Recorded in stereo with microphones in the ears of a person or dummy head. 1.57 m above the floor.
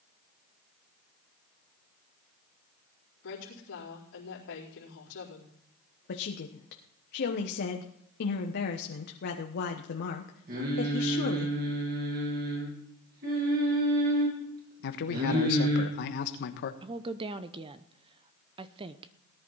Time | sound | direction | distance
3.2 | a woman speaking | 80° left | 4 m
6.1 | a woman speaking | 55° left (ahead or behind) | 1.2 m
10.5 | singing | 50° right (ahead or behind) | 8.5 m
14.8 | a man speaking | 60° left (ahead or behind) | 1.1 m
16.8 | a woman speaking | 30° right (ahead or behind) | 0.6 m